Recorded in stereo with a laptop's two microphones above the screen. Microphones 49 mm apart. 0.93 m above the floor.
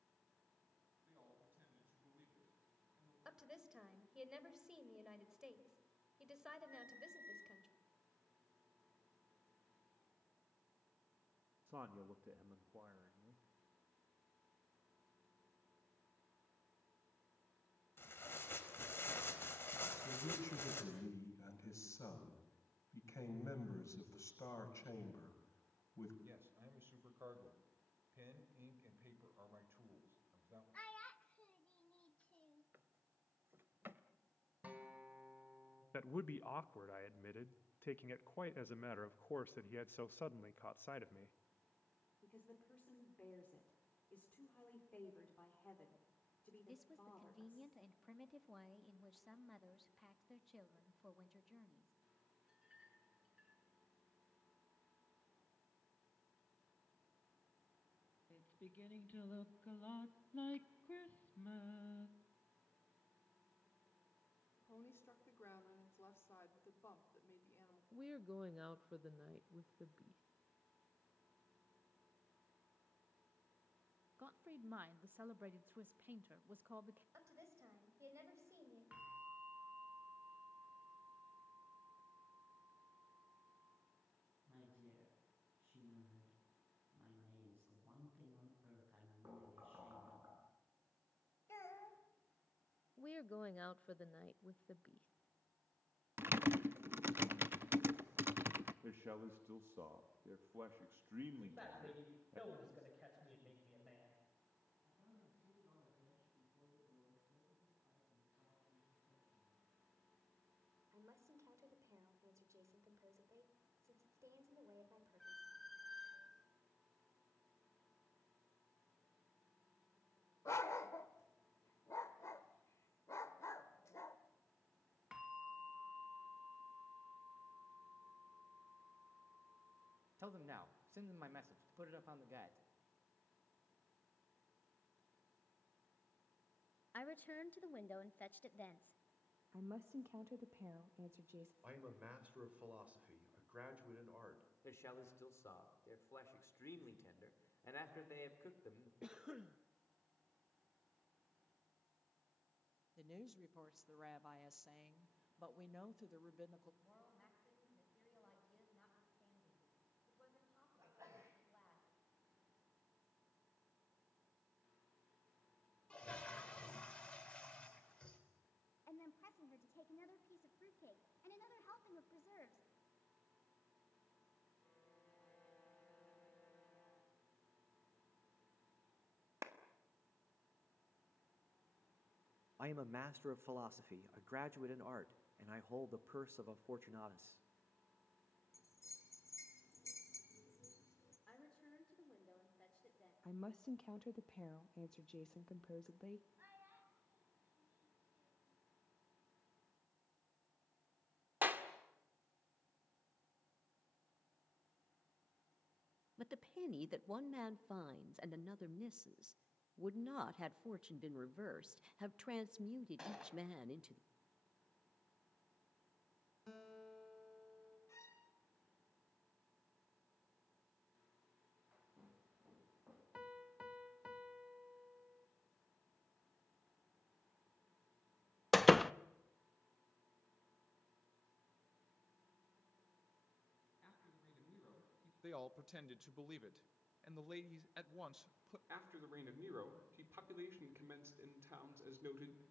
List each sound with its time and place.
1.1 s a man speaking: 35° right (ahead or behind), 6 m; by 3.1 s 50° right (ahead or behind), 6 m
3.2 s a woman speaking: 15° right (ahead or behind), 4 m
6.7 s a squeak: 40° right (ahead or behind), 3 m
11.7 s a man speaking: 40° right (ahead or behind), 1.0 m
18.0 s tearing paper: 45° left (ahead or behind), 4.5 m
19.9 s a man speaking: 70° left (ahead or behind), 6.5 m
26.2 s a man speaking: 55° right (ahead or behind), 4 m
30.7 s a child speaking: 30° left (ahead or behind), 0.8 m
32.7 s a drawer: 50° right (ahead or behind), 1.1 m
34.6 s a guitar: 30° right (ahead or behind), 4.5 m
35.9 s a man speaking: 45° left (ahead or behind), 0.6 m
42.2 s a woman speaking: 30° left (ahead or behind), 2.5 m
46.7 s a woman speaking: 5° right (ahead or behind), 1.9 m
52.5 s a clink: 20° right (ahead or behind), 6.5 m
58.3 s singing: 40° left (ahead or behind), 1.1 m
64.6 s a woman speaking: 50° left (ahead or behind), 2.5 m
67.9 s a woman speaking: 15° right (ahead or behind), 0.6 m
74.2 s a woman speaking: 40° right (ahead or behind), 0.6 m
77.1 s a woman speaking: 65° right (ahead or behind), 4 m
78.9 s a bell: 30° right (ahead or behind), 6.5 m
84.5 s a woman speaking: 40° right (ahead or behind), 9 m
89.2 s knocking: 80° right, 9.5 m
91.5 s a child speaking: 65° left (ahead or behind), 3 m
93.0 s a woman speaking: 25° left (ahead or behind), 0.6 m
96.2 s typing on a keyboard: 55° right (ahead or behind), 0.7 m
98.8 s a man speaking: 55° right (ahead or behind), 1.4 m
101.4 s a man speaking: 15° right (ahead or behind), 6 m
104.8 s a man speaking: 55° right (ahead or behind), 7 m
110.9 s a woman speaking: 80° right, 3 m
115.2 s a squeak: centre (ahead or behind), 0.6 m
120.5 s a dog barking: 75° left (ahead or behind), 1.3 m
125.1 s a bell: 10° right (ahead or behind), 0.8 m
130.2 s a man speaking: 60° right (ahead or behind), 1.6 m
136.9 s a woman speaking: 35° left (ahead or behind), 0.7 m
139.5 s a woman speaking: 55° right (ahead or behind), 1.0 m
141.6 s a man speaking: 30° right (ahead or behind), 4 m
144.6 s a man speaking: 70° left (ahead or behind), 3 m
149.0 s a cough: 20° right (ahead or behind), 1.0 m
153.0 s a woman speaking: 10° right (ahead or behind), 1.4 m
156.8 s a woman speaking: 5° left (ahead or behind), 4.5 m
160.8 s a sneeze: 85° right, 6 m
165.9 s a toilet flushing: 20° left (ahead or behind), 4.5 m
168.9 s a woman speaking: 60° left (ahead or behind), 2 m
174.6 s a violin: 20° left (ahead or behind), 6.5 m
179.4 s a clap: 70° right (ahead or behind), 1.4 m
182.6 s a man speaking: 55° right (ahead or behind), 0.8 m
188.5 s a bell: 85° left, 4 m
191.3 s a woman speaking: 15° left (ahead or behind), 2.5 m
193.2 s a woman speaking: 10° left (ahead or behind), 0.8 m
196.4 s a child speaking: 40° right (ahead or behind), 4 m
201.4 s a clap: 40° right (ahead or behind), 1.9 m
206.2 s a woman speaking: 20° right (ahead or behind), 0.6 m
213.0 s a gunshot: 10° right (ahead or behind), 2.0 m
216.5 s a guitar: 5° left (ahead or behind), 4 m
217.9 s a violin: 70° left (ahead or behind), 3 m
221.7 s footsteps: 25° right (ahead or behind), 4.5 m; by 223.0 s 30° right (ahead or behind), 5 m
223.1 s a piano: 15° right (ahead or behind), 0.7 m
228.5 s a door slam: centre (ahead or behind), 0.5 m
233.8 s a man speaking: 15° left (ahead or behind), 7 m
235.2 s a man speaking: 10° right (ahead or behind), 0.9 m
238.7 s a man speaking: 55° right (ahead or behind), 2.5 m